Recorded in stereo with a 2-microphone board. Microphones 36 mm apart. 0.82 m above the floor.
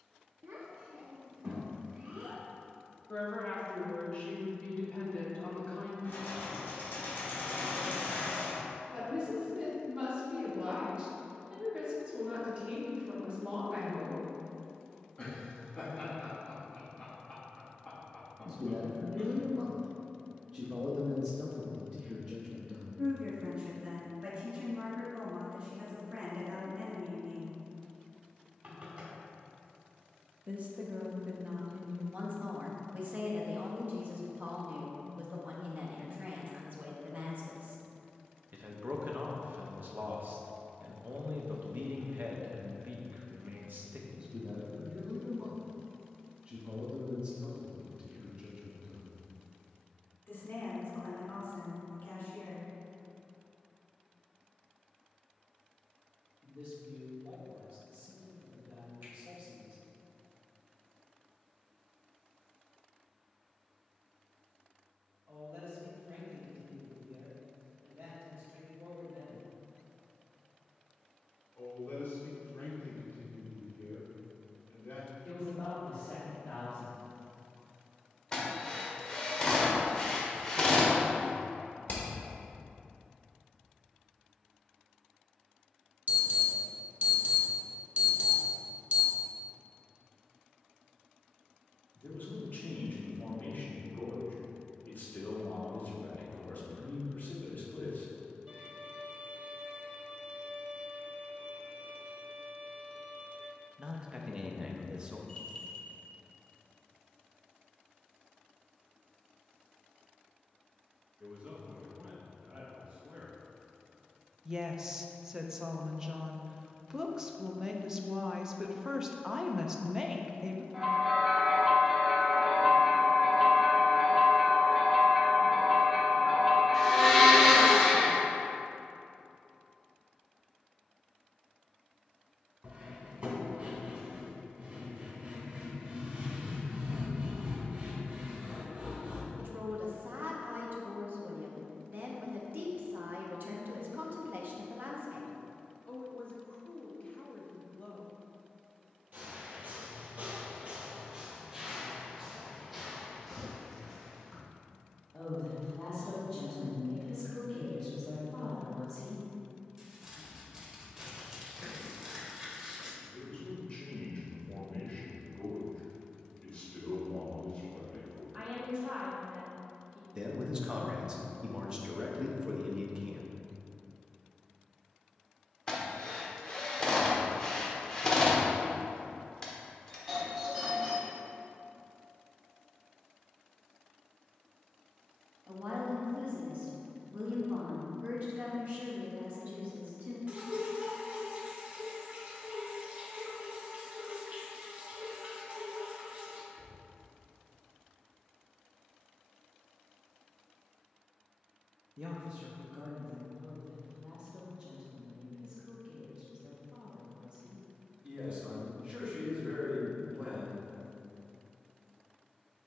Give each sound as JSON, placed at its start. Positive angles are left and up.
{"t": 0.4, "sound": "a child speaking", "side_deg": -75, "distance_m": 0.7}
{"t": 3.1, "sound": "a woman speaking", "side_deg": 35, "distance_m": 1.4}
{"t": 6.0, "sound": "keys jangling", "side_deg": 65, "distance_m": 1.3}
{"t": 8.9, "sound": "a woman speaking", "side_deg": -30, "distance_m": 1.5}
{"t": 15.2, "sound": "laughter", "side_deg": 40, "distance_m": 1.6}
{"t": 18.4, "sound": "a man speaking", "side_deg": -30, "distance_m": 0.6}
{"t": 23.0, "sound": "a woman speaking", "side_deg": -30, "distance_m": 1.9}
{"t": 28.6, "sound": "knocking", "side_deg": -40, "distance_m": 1.6}
{"t": 30.5, "sound": "a woman speaking", "side_deg": -35, "distance_m": 0.9}
{"t": 32.1, "sound": "a woman speaking", "side_deg": -50, "distance_m": 1.0}
{"t": 38.5, "sound": "a man speaking", "side_deg": -50, "distance_m": 0.8}
{"t": 44.2, "sound": "a man speaking", "side_deg": -35, "distance_m": 1.7}
{"t": 50.3, "sound": "a woman speaking", "side_deg": 75, "distance_m": 1.9}
{"t": 56.4, "sound": "a man speaking", "side_deg": -45, "distance_m": 1.2}
{"t": 59.0, "sound": "a finger snap", "side_deg": -60, "distance_m": 1.6}
{"t": 65.3, "sound": "a man speaking", "side_deg": -70, "distance_m": 2.0}
{"t": 71.6, "sound": "a man speaking", "side_deg": 65, "distance_m": 1.7}
{"t": 75.2, "sound": "a man speaking", "side_deg": 50, "distance_m": 1.8}
{"t": 78.3, "sound": "a drill", "side_deg": 20, "distance_m": 1.4}
{"t": 81.9, "sound": "hammering", "side_deg": 45, "distance_m": 1.2}
{"t": 86.1, "sound": "an alarm", "side_deg": -40, "distance_m": 0.8}
{"t": 92.0, "sound": "a man speaking", "side_deg": 60, "distance_m": 1.4}
{"t": 98.5, "sound": "a violin", "side_deg": -40, "distance_m": 1.2}
{"t": 103.8, "sound": "a man speaking", "side_deg": -20, "distance_m": 0.6}
{"t": 105.3, "sound": "a bell", "side_deg": 20, "distance_m": 0.7}
{"t": 111.2, "sound": "a man speaking", "side_deg": -35, "distance_m": 0.9}
{"t": 114.5, "sound": "a woman speaking", "side_deg": -15, "distance_m": 0.5}
{"t": 120.7, "sound": "a bell", "side_deg": -5, "distance_m": 0.8}
{"t": 126.7, "sound": "a blender", "side_deg": 0, "distance_m": 0.9}
{"t": 132.6, "sound": "cutlery clinking", "side_deg": -40, "distance_m": 1.8}
{"t": 139.4, "sound": "a woman speaking", "side_deg": -55, "distance_m": 0.9}
{"t": 145.8, "sound": "a woman speaking", "side_deg": 35, "distance_m": 0.8}
{"t": 149.1, "sound": "footsteps", "side_deg": -50, "distance_m": 1.3}
{"t": 155.1, "sound": "a woman speaking", "side_deg": 25, "distance_m": 1.4}
{"t": 159.8, "sound": "crumpling", "side_deg": -15, "distance_m": 1.3}
{"t": 163.0, "sound": "a man speaking", "side_deg": 30, "distance_m": 1.1}
{"t": 168.3, "sound": "a woman speaking", "side_deg": -40, "distance_m": 1.3}
{"t": 170.2, "sound": "a man speaking", "side_deg": -20, "distance_m": 0.7}
{"t": 175.7, "sound": "a drill", "side_deg": 20, "distance_m": 1.1}
{"t": 180.1, "sound": "a doorbell", "side_deg": -10, "distance_m": 2.0}
{"t": 185.5, "sound": "a woman speaking", "side_deg": -50, "distance_m": 1.4}
{"t": 190.3, "sound": "dripping", "side_deg": -45, "distance_m": 1.8}
{"t": 196.5, "sound": "a cupboard door", "side_deg": -30, "distance_m": 1.8}
{"t": 202.0, "sound": "a man speaking", "side_deg": -40, "distance_m": 0.6}
{"t": 203.4, "sound": "a woman speaking", "side_deg": -25, "distance_m": 0.9}
{"t": 208.0, "sound": "a man speaking", "side_deg": -25, "distance_m": 1.7}